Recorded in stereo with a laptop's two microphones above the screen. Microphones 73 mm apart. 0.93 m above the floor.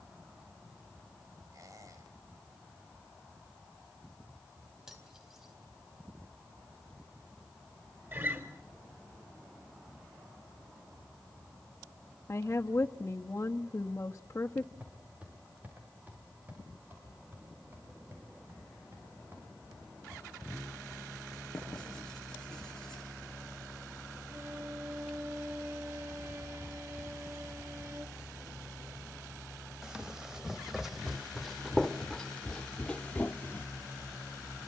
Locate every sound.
1.5 s a squeak: 50° right (ahead or behind), 4 m
4.9 s cutlery clinking: 5° right (ahead or behind), 3.5 m
8.1 s a guitar: 30° right (ahead or behind), 5.5 m
12.3 s a woman speaking: 40° left (ahead or behind), 1.2 m
14.8 s footsteps: 20° right (ahead or behind), 6 m; by 21.8 s 40° right (ahead or behind), 10.5 m
21.5 s writing: 5° left (ahead or behind), 7.5 m
24.3 s a violin: 35° right (ahead or behind), 1.9 m
29.8 s running footsteps: 10° right (ahead or behind), 3 m; by 33.7 s 25° left (ahead or behind), 1.5 m